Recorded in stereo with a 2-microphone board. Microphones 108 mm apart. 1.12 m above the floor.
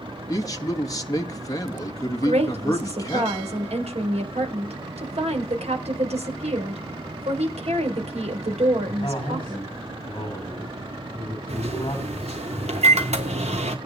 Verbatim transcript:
Each little snake family could have Great eaten a herd was the surprise on entering the apartment to find the captive had disappeared, for he carried the key of the door in his pocket.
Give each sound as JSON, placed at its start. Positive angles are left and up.
{"t": 0.3, "sound": "a man speaking", "side_deg": 35, "distance_m": 1.9}
{"t": 2.2, "sound": "a woman speaking", "side_deg": -80, "distance_m": 3.5}
{"t": 8.9, "sound": "a man speaking", "side_deg": 40, "distance_m": 9.5}
{"t": 11.5, "sound": "a microwave", "side_deg": -80, "distance_m": 3.0}